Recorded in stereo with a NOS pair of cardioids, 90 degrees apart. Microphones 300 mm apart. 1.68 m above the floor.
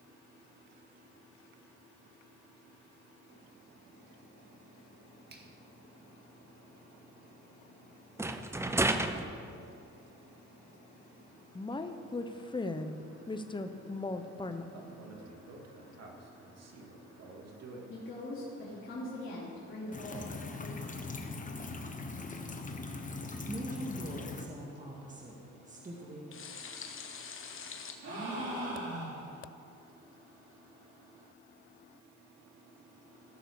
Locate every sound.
5.3 s a finger snap: 35° right, 1.5 m
8.2 s a rattle: 10° right, 0.6 m
11.6 s a woman speaking: 15° left, 0.8 m
14.7 s a man speaking: 55° right, 2.5 m
17.9 s a woman speaking: 40° left, 3.5 m
19.9 s dripping: 25° left, 1.1 m
23.5 s a woman speaking: 25° right, 1.7 m
26.3 s frying: 45° left, 1.2 m
28.0 s a gasp: 50° right, 4.5 m